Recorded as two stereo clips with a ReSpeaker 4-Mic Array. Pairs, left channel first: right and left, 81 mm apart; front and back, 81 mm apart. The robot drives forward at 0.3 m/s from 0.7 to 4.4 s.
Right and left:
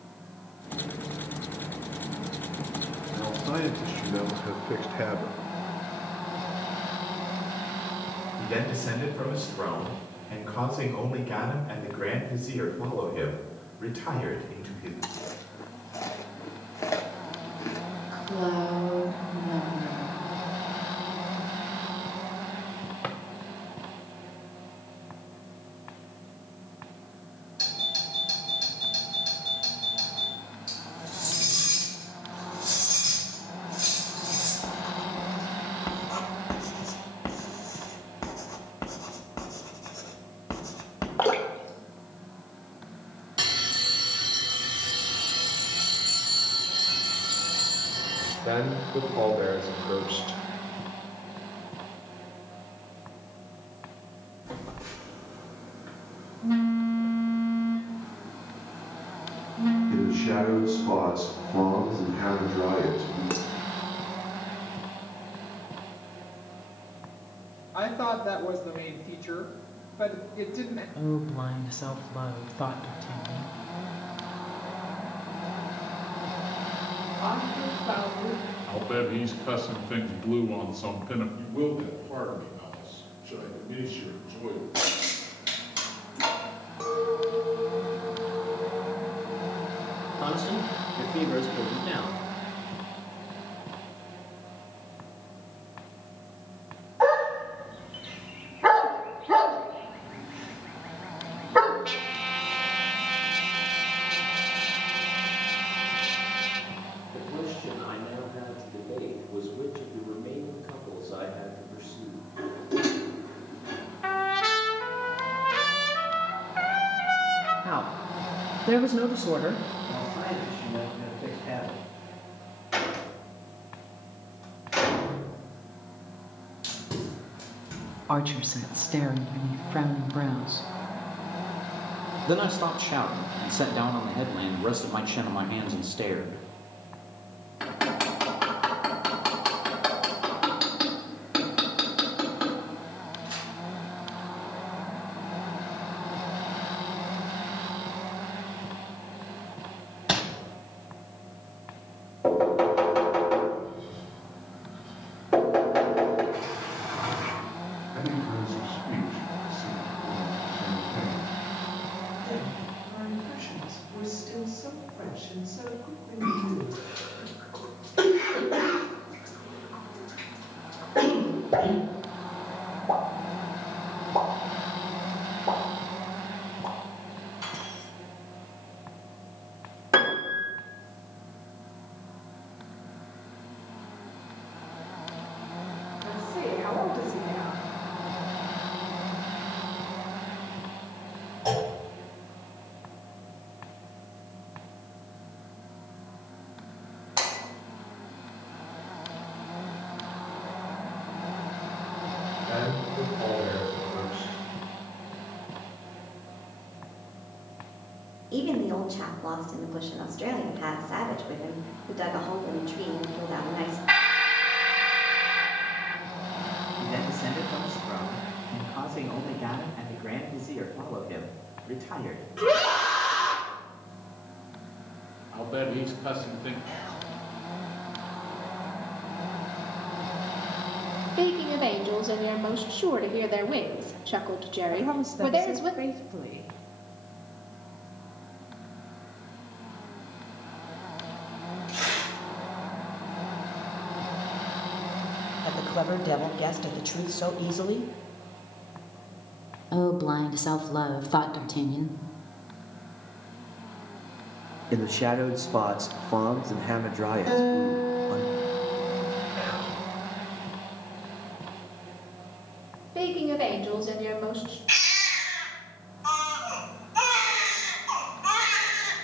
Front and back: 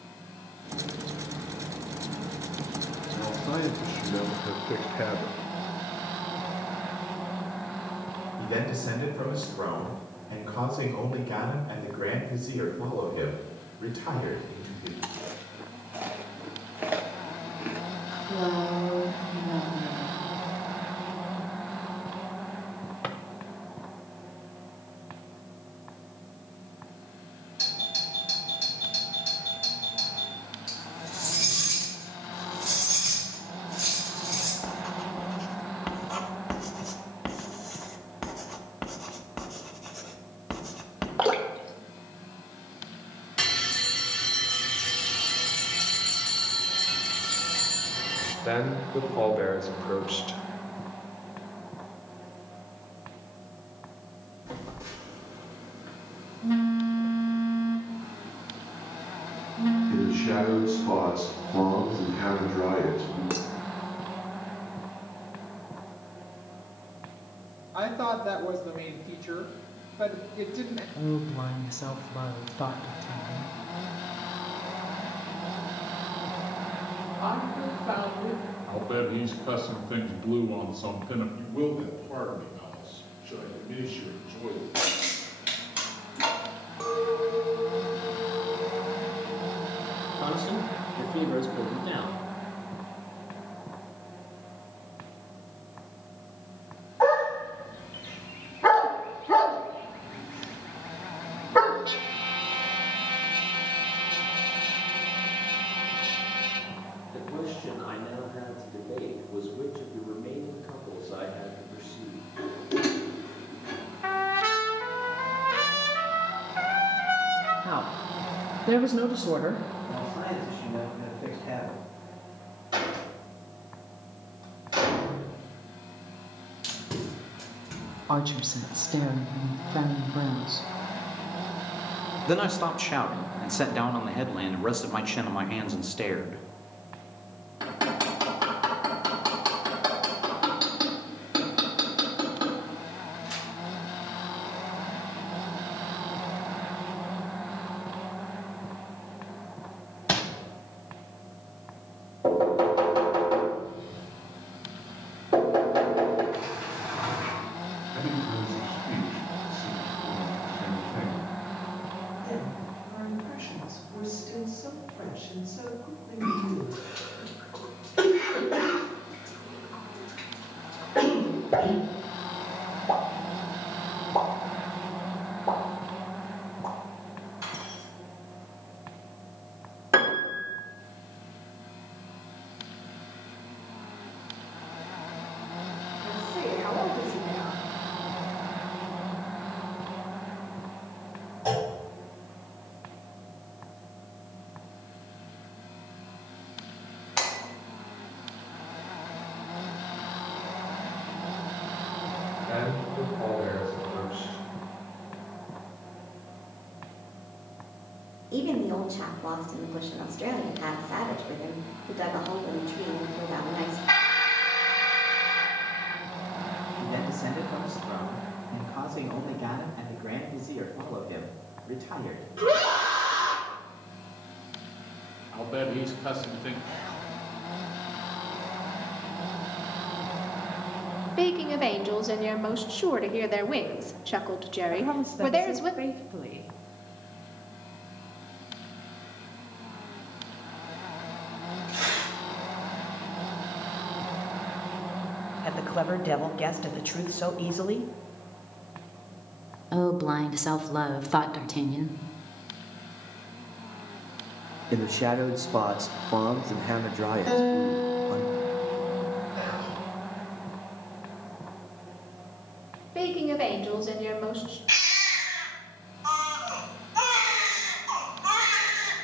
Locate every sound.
3.1 s a man speaking: 25° left, 0.8 m; by 5.4 s 45° left, 0.5 m
8.4 s a man speaking: 165° left, 2.5 m
15.0 s chewing: 125° right, 0.5 m
18.1 s a woman speaking: 90° left, 2.5 m
23.0 s a drawer: 40° right, 0.6 m
27.6 s a doorbell: 115° left, 3.5 m
30.7 s cutlery clinking: 95° left, 4 m
34.6 s writing: 90° right, 0.9 m
41.2 s dripping: 120° right, 0.9 m
43.4 s a bell: 80° left, 0.5 m
48.5 s a man speaking: 85° left, 1.0 m
54.5 s a phone buzzing: 135° left, 1.8 m
59.9 s a man speaking: 80° left, 3.5 m
63.3 s dishes clattering: 140° right, 0.8 m
67.7 s a woman speaking: 145° right, 0.9 m
71.0 s a woman speaking: 25° right, 0.5 m
77.2 s a woman speaking: 125° left, 2.0 m
78.7 s a man speaking: 175° right, 1.4 m
81.4 s a man speaking: 100° left, 4 m
84.7 s crushing: 110° left, 4.5 m
86.8 s a clink: 95° left, 1.4 m
90.2 s a man speaking: 170° right, 1.0 m
97.0 s a dog barking: 40° left, 1.1 m
101.8 s a trumpet: straight behind, 0.7 m
107.1 s a man speaking: 80° left, 4 m
112.4 s dishes clattering: 80° left, 4 m
114.0 s a trumpet: 175° right, 1.0 m
117.7 s a woman speaking: 150° left, 0.5 m
119.8 s a man speaking: 120° left, 2.0 m
122.7 s a door slam: 175° right, 1.9 m
126.6 s tape being pulled: 90° left, 3 m
128.1 s a woman speaking: 165° left, 0.7 m
132.3 s a man speaking: 85° left, 0.7 m
137.6 s hammering: 170° left, 2 m
143.2 s tearing paper: 95° left, 1.8 m
150.1 s crumpling: 40° left, 1.2 m
152.2 s knocking: 175° left, 2 m
156.3 s a sliding door: 110° left, 2.5 m
157.9 s a man speaking: 110° left, 3 m
162.2 s a woman speaking: 120° left, 4 m
166.2 s a cough: 100° left, 4.5 m
171.5 s a pop: 65° left, 3.5 m
177.4 s cutlery clinking: 130° left, 3 m
179.9 s a piano: 130° left, 2 m
186.0 s a woman speaking: 105° left, 2 m
191.4 s a clunk: 115° left, 3.5 m
197.2 s breaking glass: 80° left, 2.5 m
202.5 s a man speaking: 110° left, 4.5 m
208.3 s a woman speaking: 130° left, 2 m
213.9 s an alarm: 25° left, 0.7 m
216.8 s a man speaking: 145° left, 2.5 m
222.4 s a scream: 175° left, 0.9 m
225.3 s a man speaking: 95° left, 1.6 m
226.7 s whispering: 140° left, 3 m
231.2 s a woman speaking: 90° left, 0.7 m
234.7 s a woman speaking: 120° left, 0.6 m
241.7 s tearing paper: 120° left, 3 m
245.4 s a man speaking: 70° right, 0.6 m
249.7 s a woman speaking: 95° right, 0.6 m
254.7 s a man speaking: 135° left, 0.6 m
257.3 s a guitar: 80° left, 3.5 m
259.4 s whispering: 165° left, 2.5 m
262.9 s a woman speaking: 105° left, 1.7 m
264.7 s a baby crying: 140° left, 3 m